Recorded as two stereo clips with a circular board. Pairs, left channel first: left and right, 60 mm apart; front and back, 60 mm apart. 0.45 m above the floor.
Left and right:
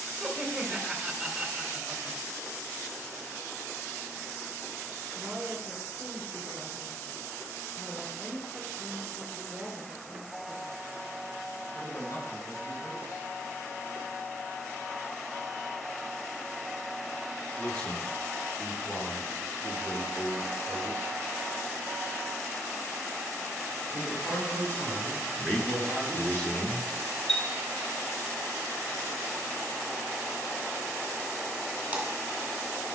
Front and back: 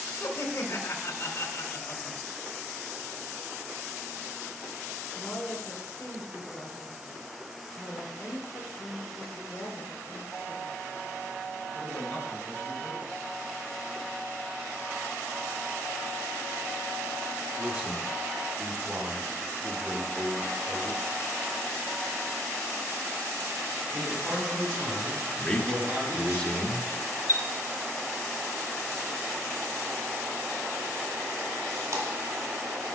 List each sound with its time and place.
0.2 s laughter: 5° left, 1.8 m
5.2 s a woman speaking: 35° right, 1.4 m
11.7 s a man speaking: 75° left, 4 m
17.6 s a man speaking: 140° left, 0.8 m
23.9 s a man speaking: 135° left, 4 m
25.4 s a man speaking: 40° left, 1.1 m
27.3 s a chime: 10° left, 1.3 m
31.9 s a splash: 155° right, 1.8 m